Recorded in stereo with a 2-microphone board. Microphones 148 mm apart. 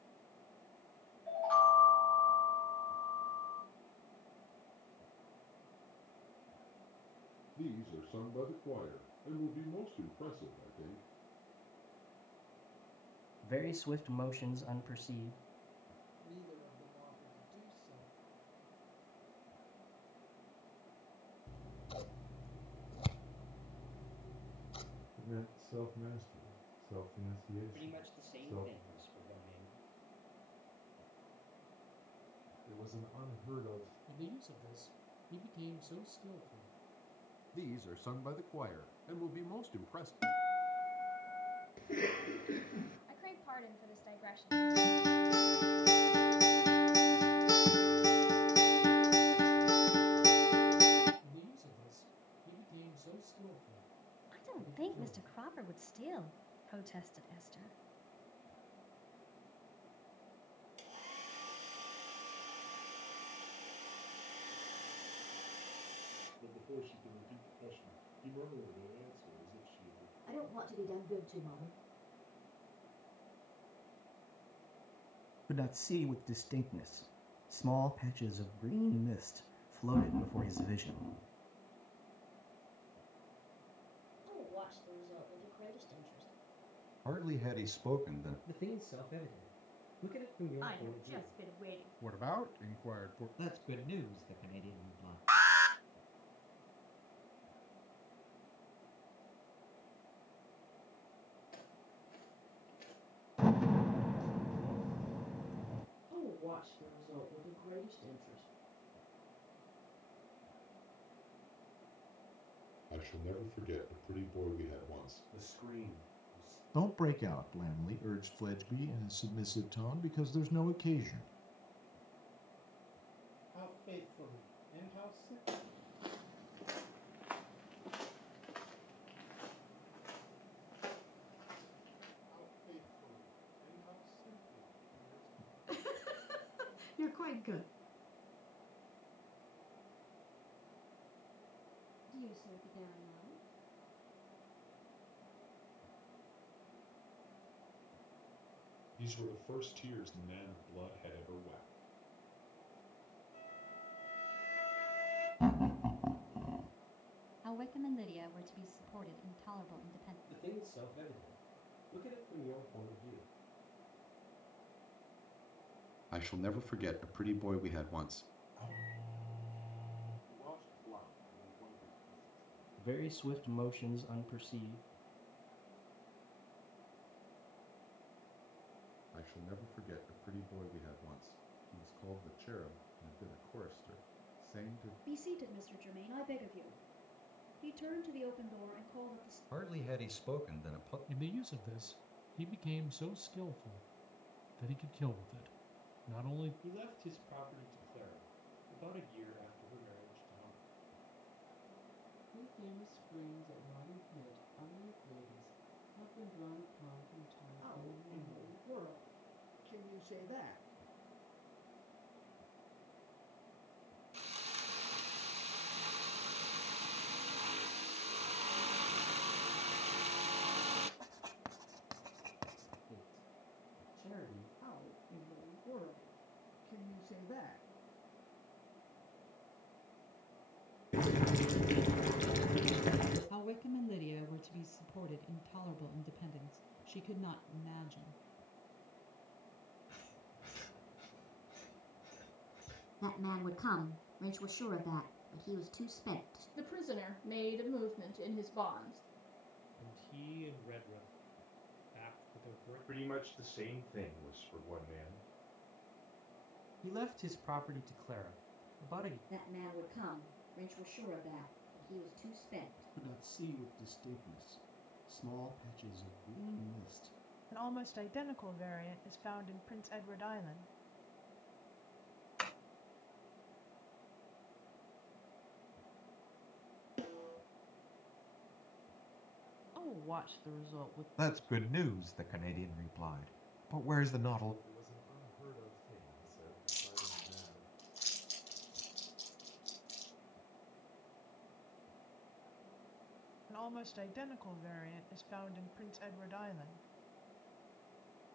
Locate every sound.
1.3 s a chime: 10° left (ahead or behind), 7.5 m
7.6 s a man speaking: 60° left (ahead or behind), 3.5 m
13.4 s a man speaking: 20° left (ahead or behind), 1.6 m
16.2 s a woman speaking: 35° right (ahead or behind), 6 m
21.5 s scissors: 40° left (ahead or behind), 0.7 m
25.2 s a man speaking: 30° right (ahead or behind), 4.5 m
27.7 s a man speaking: 75° right (ahead or behind), 4 m
32.7 s a man speaking: 40° right (ahead or behind), 8 m
34.1 s a man speaking: 30° right (ahead or behind), 2.5 m
37.5 s a man speaking: 20° left (ahead or behind), 1.3 m
40.2 s a guitar: 5° left (ahead or behind), 1.0 m
41.8 s a cough: 70° left (ahead or behind), 2.5 m
43.1 s a woman speaking: 30° left (ahead or behind), 1.5 m
44.5 s a guitar: 25° left (ahead or behind), 0.7 m
51.2 s a man speaking: 25° right (ahead or behind), 6 m
54.3 s a woman speaking: 5° left (ahead or behind), 1.2 m
60.8 s a hair dryer: 55° right (ahead or behind), 1.9 m
66.4 s a man speaking: 70° right (ahead or behind), 5 m
70.3 s a woman speaking: 15° right (ahead or behind), 8 m
75.5 s a man speaking: 15° left (ahead or behind), 1.1 m
79.9 s laughter: 15° left (ahead or behind), 2 m
84.3 s a woman speaking: 50° right (ahead or behind), 5.5 m
87.0 s a man speaking: 25° right (ahead or behind), 1.4 m
88.5 s a man speaking: 70° left (ahead or behind), 3 m
90.6 s a woman speaking: 20° right (ahead or behind), 2 m
92.0 s a man speaking: 20° left (ahead or behind), 1.0 m
93.4 s a man speaking: 55° left (ahead or behind), 1.9 m
95.3 s an alarm: 20° right (ahead or behind), 2.0 m
101.5 s footsteps: 80° left, 3 m; by 103.0 s 90° left, 4.5 m
103.4 s a door slam: 5° right (ahead or behind), 0.8 m
106.1 s a woman speaking: 45° right (ahead or behind), 3.5 m
112.9 s a man speaking: 70° left (ahead or behind), 5 m
115.3 s a man speaking: 45° right (ahead or behind), 7 m
116.7 s a man speaking: 30° left (ahead or behind), 1.5 m
123.5 s a man speaking: 60° left (ahead or behind), 5.5 m
125.5 s footsteps: 45° right (ahead or behind), 2 m; by 132.1 s 25° left (ahead or behind), 5 m
132.3 s a man speaking: 30° left (ahead or behind), 9.5 m
135.4 s a giggle: 20° left (ahead or behind), 2 m
142.1 s a woman speaking: 30° left (ahead or behind), 2 m
149.0 s a man speaking: 55° left (ahead or behind), 5 m
153.3 s a flute: 55° left (ahead or behind), 4 m
155.4 s laughter: 5° right (ahead or behind), 1.4 m
157.4 s a woman speaking: 5° right (ahead or behind), 1.7 m
160.3 s a man speaking: 50° left (ahead or behind), 6 m
166.1 s a man speaking: 5° left (ahead or behind), 1.6 m
168.6 s a microwave: 15° right (ahead or behind), 9 m
170.3 s a man speaking: 25° left (ahead or behind), 9.5 m
172.8 s a man speaking: 35° left (ahead or behind), 1.8 m
179.1 s a man speaking: 15° left (ahead or behind), 2 m
185.1 s a woman speaking: 70° right (ahead or behind), 3.5 m
189.5 s a man speaking: centre (ahead or behind), 1.8 m
191.1 s a man speaking: 5° right (ahead or behind), 1.0 m
196.6 s a man speaking: 65° right (ahead or behind), 4.5 m
202.3 s a woman speaking: 35° left (ahead or behind), 7 m
207.6 s a man speaking: 50° right (ahead or behind), 3 m
214.1 s sawing: 45° right (ahead or behind), 0.8 m
221.0 s writing: 25° right (ahead or behind), 0.7 m
222.9 s a man speaking: 25° left (ahead or behind), 2.5 m
224.6 s a man speaking: 45° left (ahead or behind), 2 m
230.9 s boiling: 60° left (ahead or behind), 2.5 m
233.3 s a woman speaking: 55° left (ahead or behind), 2.0 m
239.9 s a squeak: 25° left (ahead or behind), 7.5 m
243.0 s a woman speaking: 30° left (ahead or behind), 2.5 m
246.6 s a woman speaking: 25° left (ahead or behind), 3 m
249.8 s a man speaking: 65° left (ahead or behind), 3 m
252.9 s a man speaking: 10° left (ahead or behind), 6.5 m
256.8 s a man speaking: 25° right (ahead or behind), 1.6 m
259.3 s a woman speaking: 70° right (ahead or behind), 4 m
263.0 s a man speaking: 35° left (ahead or behind), 2.5 m
267.5 s a woman speaking: 15° left (ahead or behind), 1.0 m
272.4 s tapping: 5° left (ahead or behind), 1.8 m
277.0 s a snare drum: 55° right (ahead or behind), 1.8 m
279.8 s a woman speaking: 10° right (ahead or behind), 1.0 m
281.2 s a man speaking: 20° left (ahead or behind), 1.3 m
284.6 s a man speaking: 20° left (ahead or behind), 9 m
286.7 s chewing: 40° left (ahead or behind), 7 m
293.5 s a woman speaking: 5° left (ahead or behind), 1.0 m